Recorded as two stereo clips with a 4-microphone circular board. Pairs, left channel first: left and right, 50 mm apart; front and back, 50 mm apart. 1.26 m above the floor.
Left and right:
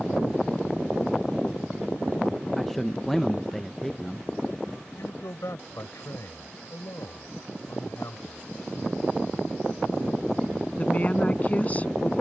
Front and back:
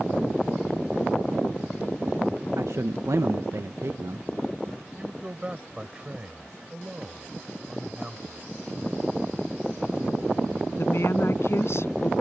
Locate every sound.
2.6 s a man speaking: 170° left
5.0 s a man speaking: 110° left
10.8 s a woman speaking: 30° left